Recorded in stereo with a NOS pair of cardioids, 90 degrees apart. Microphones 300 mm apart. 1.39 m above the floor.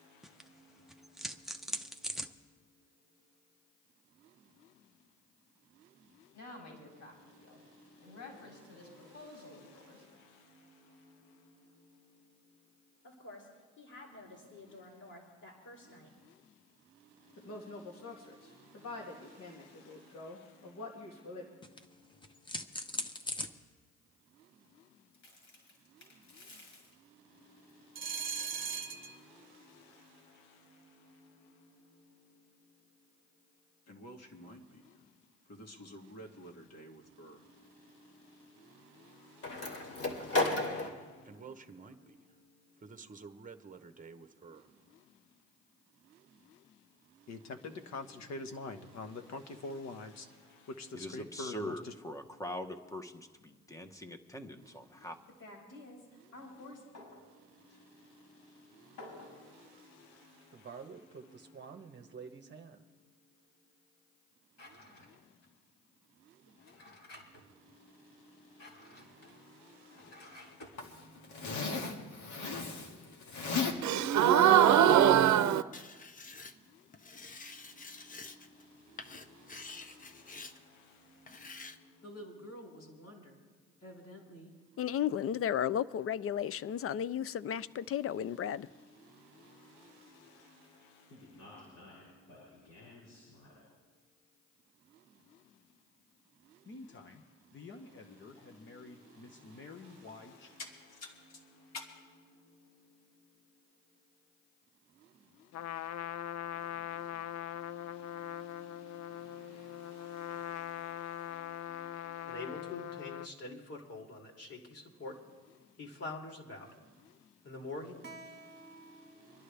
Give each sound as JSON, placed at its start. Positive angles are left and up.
{"t": 0.2, "sound": "tearing paper", "azimuth_deg": 0, "distance_m": 0.7}
{"t": 6.3, "sound": "a woman speaking", "azimuth_deg": 70, "distance_m": 6.5}
{"t": 13.0, "sound": "a woman speaking", "azimuth_deg": 60, "distance_m": 4.0}
{"t": 17.4, "sound": "a woman speaking", "azimuth_deg": 55, "distance_m": 2.0}
{"t": 21.6, "sound": "tearing paper", "azimuth_deg": 15, "distance_m": 1.0}
{"t": 25.1, "sound": "a crack", "azimuth_deg": 70, "distance_m": 8.0}
{"t": 27.9, "sound": "a bell", "azimuth_deg": -45, "distance_m": 1.2}
{"t": 33.9, "sound": "a man speaking", "azimuth_deg": 55, "distance_m": 2.5}
{"t": 39.4, "sound": "a door slam", "azimuth_deg": 50, "distance_m": 3.0}
{"t": 41.2, "sound": "a man speaking", "azimuth_deg": -25, "distance_m": 1.0}
{"t": 47.3, "sound": "a man speaking", "azimuth_deg": 60, "distance_m": 1.4}
{"t": 50.9, "sound": "a man speaking", "azimuth_deg": 10, "distance_m": 1.3}
{"t": 55.3, "sound": "a woman speaking", "azimuth_deg": 55, "distance_m": 3.5}
{"t": 56.9, "sound": "a clink", "azimuth_deg": 65, "distance_m": 6.5}
{"t": 60.5, "sound": "a man speaking", "azimuth_deg": -40, "distance_m": 1.0}
{"t": 64.6, "sound": "a drawer", "azimuth_deg": 65, "distance_m": 3.5}
{"t": 70.8, "sound": "a zipper", "azimuth_deg": 70, "distance_m": 2.0}
{"t": 73.8, "sound": "a gasp", "azimuth_deg": -70, "distance_m": 0.6}
{"t": 75.7, "sound": "writing", "azimuth_deg": 25, "distance_m": 0.9}
{"t": 82.0, "sound": "a woman speaking", "azimuth_deg": 60, "distance_m": 5.0}
{"t": 84.8, "sound": "a woman speaking", "azimuth_deg": 50, "distance_m": 0.5}
{"t": 91.1, "sound": "a man speaking", "azimuth_deg": 65, "distance_m": 7.0}
{"t": 96.7, "sound": "a man speaking", "azimuth_deg": 40, "distance_m": 1.2}
{"t": 100.6, "sound": "a splash", "azimuth_deg": 60, "distance_m": 2.5}
{"t": 105.5, "sound": "a trumpet", "azimuth_deg": 65, "distance_m": 0.5}
{"t": 112.3, "sound": "a man speaking", "azimuth_deg": 55, "distance_m": 3.0}
{"t": 118.0, "sound": "a guitar", "azimuth_deg": -35, "distance_m": 1.4}